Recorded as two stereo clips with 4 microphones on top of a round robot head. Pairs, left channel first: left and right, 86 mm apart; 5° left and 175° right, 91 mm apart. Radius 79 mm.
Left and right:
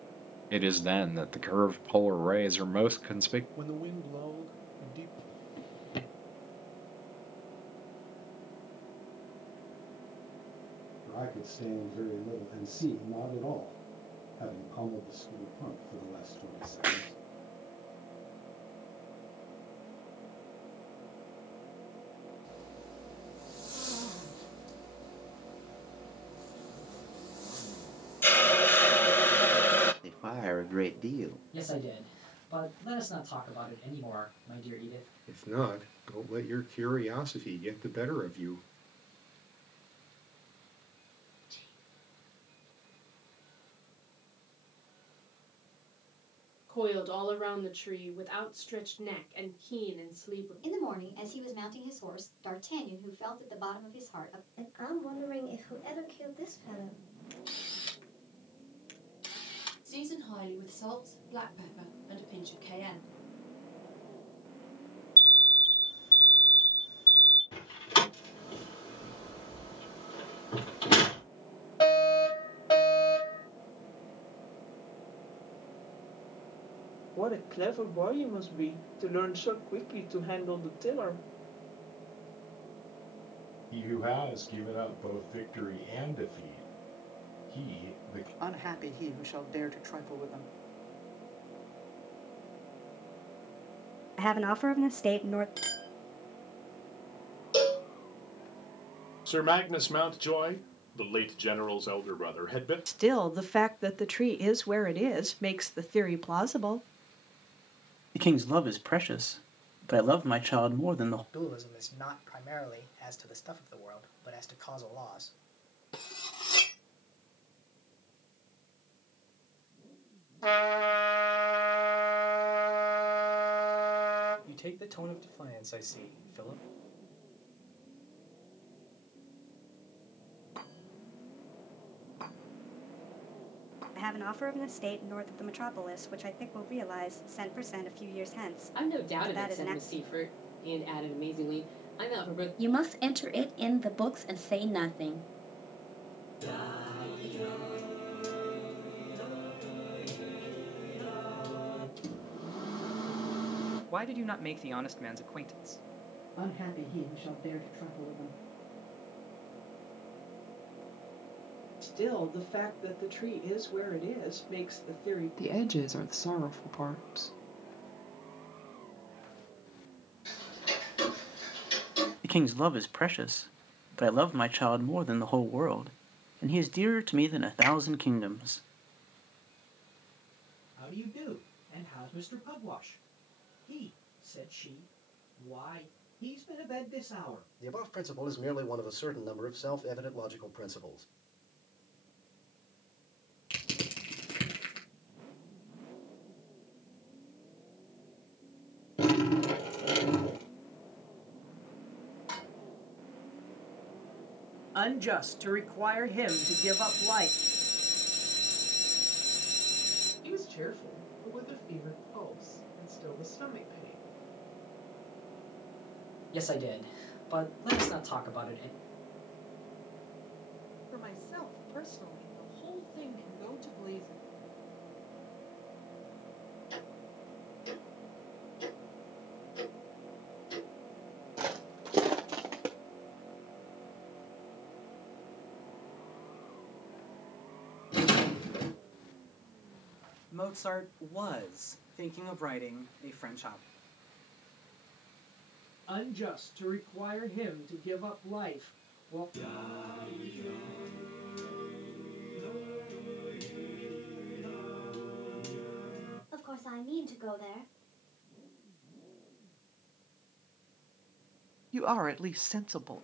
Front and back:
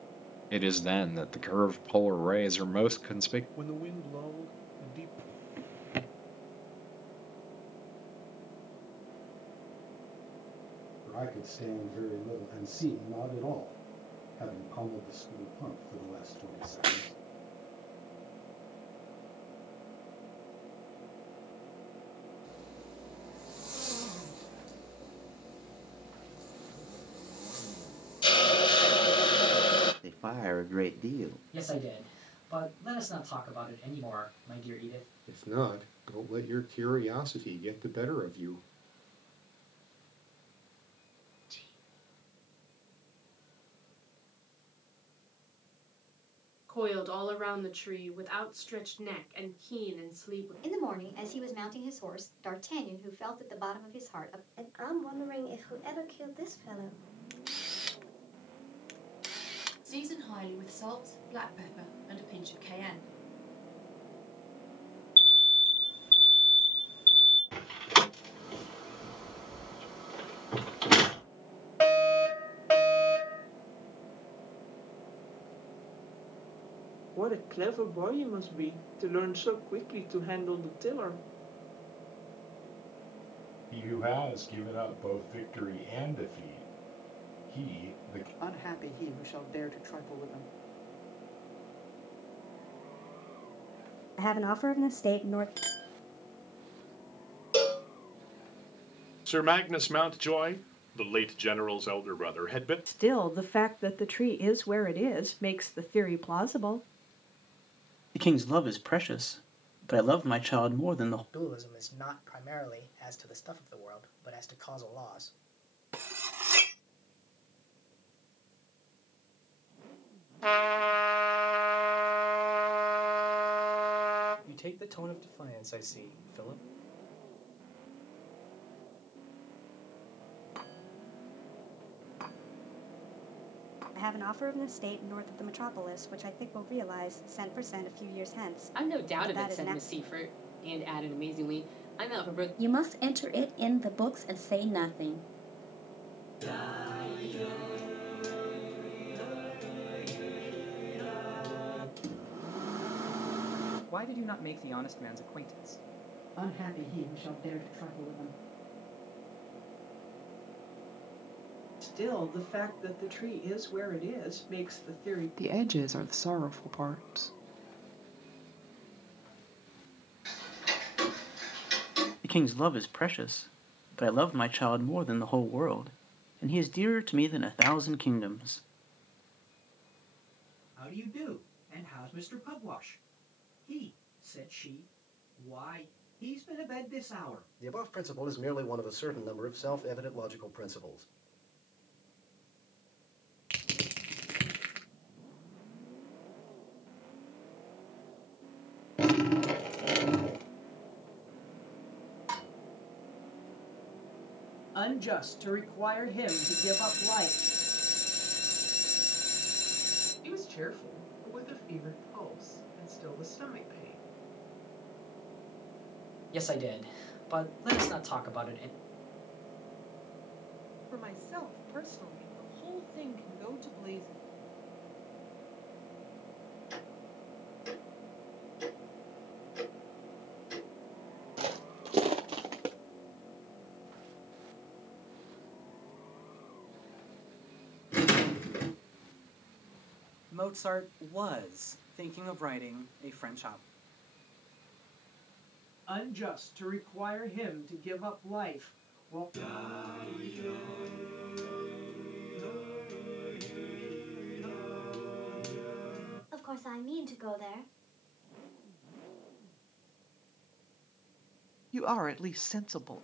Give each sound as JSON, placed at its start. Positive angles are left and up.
{"t": 0.5, "sound": "a man speaking", "azimuth_deg": -60, "distance_m": 0.6}
{"t": 3.6, "sound": "a man speaking", "azimuth_deg": -95, "distance_m": 0.9}
{"t": 5.2, "sound": "a drawer", "azimuth_deg": 120, "distance_m": 0.5}
{"t": 11.1, "sound": "a man speaking", "azimuth_deg": 75, "distance_m": 4.0}
{"t": 16.6, "sound": "a crack", "azimuth_deg": -160, "distance_m": 0.6}
{"t": 22.4, "sound": "a zipper", "azimuth_deg": 105, "distance_m": 7.0}
{"t": 28.2, "sound": "a hiss", "azimuth_deg": 30, "distance_m": 0.5}
{"t": 30.0, "sound": "a man speaking", "azimuth_deg": -170, "distance_m": 0.7}
{"t": 31.5, "sound": "a man speaking", "azimuth_deg": 100, "distance_m": 7.0}
{"t": 35.3, "sound": "a man speaking", "azimuth_deg": 180, "distance_m": 1.9}
{"t": 41.5, "sound": "whispering", "azimuth_deg": 95, "distance_m": 5.0}
{"t": 46.7, "sound": "a woman speaking", "azimuth_deg": 100, "distance_m": 6.0}
{"t": 50.6, "sound": "a woman speaking", "azimuth_deg": 85, "distance_m": 4.0}
{"t": 54.6, "sound": "a woman speaking", "azimuth_deg": 120, "distance_m": 3.5}
{"t": 57.3, "sound": "a camera shutter", "azimuth_deg": 100, "distance_m": 1.5}
{"t": 59.9, "sound": "a woman speaking", "azimuth_deg": 100, "distance_m": 7.5}
{"t": 65.2, "sound": "an alarm", "azimuth_deg": 65, "distance_m": 1.6}
{"t": 67.5, "sound": "a door slam", "azimuth_deg": 90, "distance_m": 3.0}
{"t": 71.8, "sound": "a fire alarm", "azimuth_deg": 80, "distance_m": 5.0}
{"t": 77.2, "sound": "a woman speaking", "azimuth_deg": 130, "distance_m": 2.5}
{"t": 83.7, "sound": "a man speaking", "azimuth_deg": 75, "distance_m": 4.0}
{"t": 88.4, "sound": "a man speaking", "azimuth_deg": -50, "distance_m": 1.3}
{"t": 94.2, "sound": "a woman speaking", "azimuth_deg": 15, "distance_m": 0.8}
{"t": 95.6, "sound": "a clink", "azimuth_deg": 60, "distance_m": 1.7}
{"t": 97.5, "sound": "a cowbell", "azimuth_deg": 70, "distance_m": 5.0}
{"t": 99.3, "sound": "a man speaking", "azimuth_deg": 80, "distance_m": 1.5}
{"t": 102.9, "sound": "a woman speaking", "azimuth_deg": -10, "distance_m": 1.0}
{"t": 108.2, "sound": "a man speaking", "azimuth_deg": -80, "distance_m": 0.8}
{"t": 111.3, "sound": "a man speaking", "azimuth_deg": 55, "distance_m": 2.0}
{"t": 115.9, "sound": "cutlery clinking", "azimuth_deg": 120, "distance_m": 0.7}
{"t": 120.4, "sound": "a trumpet", "azimuth_deg": 80, "distance_m": 1.6}
{"t": 124.5, "sound": "a man speaking", "azimuth_deg": 55, "distance_m": 2.0}
{"t": 130.6, "sound": "a chime", "azimuth_deg": 100, "distance_m": 5.0}
{"t": 133.9, "sound": "a woman speaking", "azimuth_deg": 180, "distance_m": 1.0}
{"t": 138.8, "sound": "a man speaking", "azimuth_deg": 105, "distance_m": 2.0}
{"t": 142.6, "sound": "a woman speaking", "azimuth_deg": -170, "distance_m": 1.2}
{"t": 146.4, "sound": "singing", "azimuth_deg": 85, "distance_m": 2.5}
{"t": 152.0, "sound": "a microwave", "azimuth_deg": 130, "distance_m": 1.2}
{"t": 153.9, "sound": "a man speaking", "azimuth_deg": -5, "distance_m": 0.9}
{"t": 156.4, "sound": "a man speaking", "azimuth_deg": 110, "distance_m": 3.5}
{"t": 161.8, "sound": "a woman speaking", "azimuth_deg": 95, "distance_m": 7.0}
{"t": 165.4, "sound": "a woman speaking", "azimuth_deg": 135, "distance_m": 1.0}
{"t": 170.2, "sound": "ticking", "azimuth_deg": 95, "distance_m": 5.5}
{"t": 172.2, "sound": "a man speaking", "azimuth_deg": -50, "distance_m": 0.7}
{"t": 177.6, "sound": "a finger snap", "azimuth_deg": 140, "distance_m": 2.5}
{"t": 180.8, "sound": "a man speaking", "azimuth_deg": 85, "distance_m": 8.0}
{"t": 187.6, "sound": "a man speaking", "azimuth_deg": 65, "distance_m": 2.0}
{"t": 193.5, "sound": "crushing", "azimuth_deg": 115, "distance_m": 1.9}
{"t": 199.0, "sound": "dripping", "azimuth_deg": 85, "distance_m": 3.0}
{"t": 202.3, "sound": "dishes clattering", "azimuth_deg": 125, "distance_m": 4.0}
{"t": 204.8, "sound": "a woman speaking", "azimuth_deg": -45, "distance_m": 1.5}
{"t": 206.3, "sound": "a bell", "azimuth_deg": 60, "distance_m": 2.0}
{"t": 210.2, "sound": "a woman speaking", "azimuth_deg": 100, "distance_m": 8.0}
{"t": 216.3, "sound": "a man speaking", "azimuth_deg": 90, "distance_m": 3.5}
{"t": 217.7, "sound": "a gunshot", "azimuth_deg": 130, "distance_m": 2.5}
{"t": 220.9, "sound": "a woman speaking", "azimuth_deg": 115, "distance_m": 2.5}
{"t": 226.7, "sound": "ticking", "azimuth_deg": 95, "distance_m": 8.5}
{"t": 231.4, "sound": "footsteps", "azimuth_deg": -145, "distance_m": 1.2}
{"t": 237.9, "sound": "a rattle", "azimuth_deg": 70, "distance_m": 5.0}
{"t": 240.3, "sound": "a man speaking", "azimuth_deg": 140, "distance_m": 1.4}
{"t": 245.9, "sound": "a woman speaking", "azimuth_deg": 85, "distance_m": 7.5}
{"t": 249.3, "sound": "singing", "azimuth_deg": 85, "distance_m": 1.7}
{"t": 256.3, "sound": "a woman speaking", "azimuth_deg": 90, "distance_m": 3.0}
{"t": 261.7, "sound": "a woman speaking", "azimuth_deg": -50, "distance_m": 0.6}